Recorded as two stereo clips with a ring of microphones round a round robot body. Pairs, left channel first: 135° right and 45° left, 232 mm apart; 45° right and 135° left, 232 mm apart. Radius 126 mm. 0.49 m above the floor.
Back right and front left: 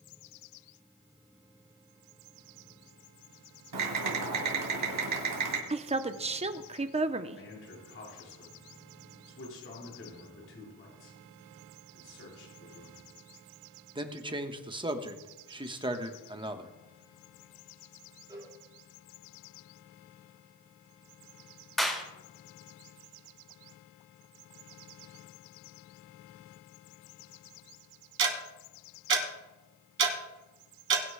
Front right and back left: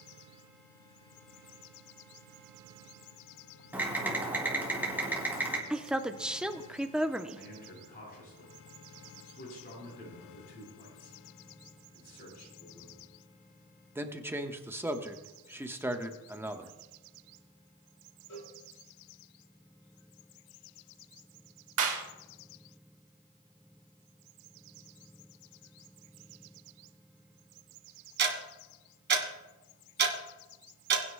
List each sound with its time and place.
3.7 s typing on a keyboard: 55° left, 2.5 m
5.7 s a woman speaking: 55° left, 0.7 m
7.3 s a man speaking: 100° right, 7 m
13.9 s a man speaking: 70° left, 0.9 m
18.3 s a cowbell: 30° right, 4 m
21.8 s a clap: 135° left, 1.9 m
28.2 s ticking: 85° left, 1.5 m